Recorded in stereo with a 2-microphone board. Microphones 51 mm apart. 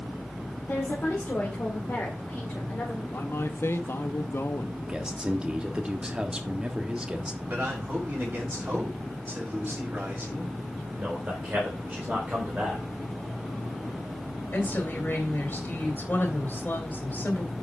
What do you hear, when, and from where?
0.7 s a woman speaking: 50° left (ahead or behind), 2 m; by 3.0 s 25° left (ahead or behind), 3 m
3.1 s a man speaking: 55° left (ahead or behind), 1.1 m
4.8 s a man speaking: 15° right (ahead or behind), 1.4 m
7.5 s a man speaking: 40° right (ahead or behind), 5 m
11.0 s a man speaking: 30° right (ahead or behind), 3.5 m
14.5 s a woman speaking: 40° left (ahead or behind), 3 m